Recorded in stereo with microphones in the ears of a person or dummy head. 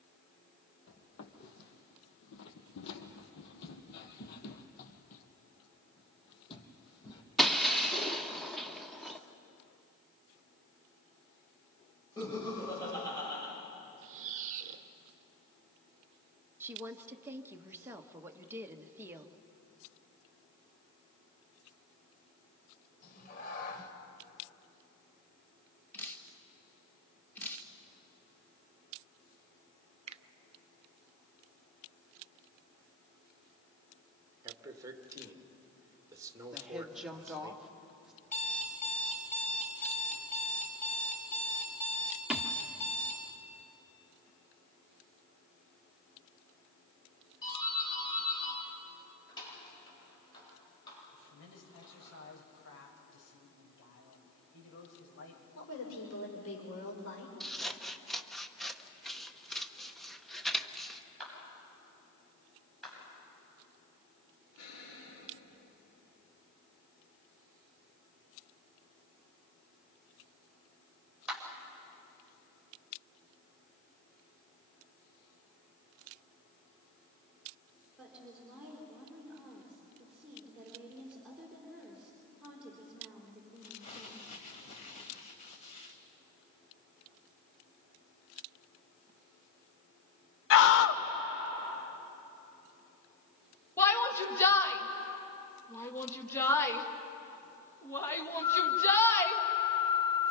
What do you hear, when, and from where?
0.9 s footsteps: 55° left (ahead or behind), 3 m; by 7.2 s 25° left (ahead or behind), 3 m
7.4 s breaking glass: 5° left (ahead or behind), 1.3 m
12.2 s laughter: 20° left (ahead or behind), 6.5 m
14.0 s a squeak: 35° right (ahead or behind), 1.2 m
16.6 s a woman speaking: 10° right (ahead or behind), 1.2 m
23.0 s a cat meowing: 50° left (ahead or behind), 2.5 m
25.9 s dripping: 15° left (ahead or behind), 1.7 m
30.1 s a finger snap: 30° right (ahead or behind), 0.6 m
34.4 s a man speaking: 15° right (ahead or behind), 2.5 m
36.5 s a woman speaking: centre (ahead or behind), 2 m
38.2 s an alarm clock: 15° left (ahead or behind), 4 m
42.3 s a thud: 5° right (ahead or behind), 1.0 m
47.4 s a doorbell: 25° left (ahead or behind), 9.5 m
51.1 s a man speaking: 70° left (ahead or behind), 6 m
55.5 s a woman speaking: 85° left, 6 m
57.4 s scissors: 5° left (ahead or behind), 1.1 m
61.2 s a clap: 5° left (ahead or behind), 8.5 m
64.6 s an explosion: 85° left, 7 m
71.3 s a clap: centre (ahead or behind), 4.5 m
78.0 s a woman speaking: 5° right (ahead or behind), 3 m
83.6 s crumpling: 40° left (ahead or behind), 2 m
90.5 s a scream: 70° left (ahead or behind), 1.2 m
93.8 s a shout: 20° left (ahead or behind), 1.9 m
98.4 s a flute: 25° left (ahead or behind), 1.7 m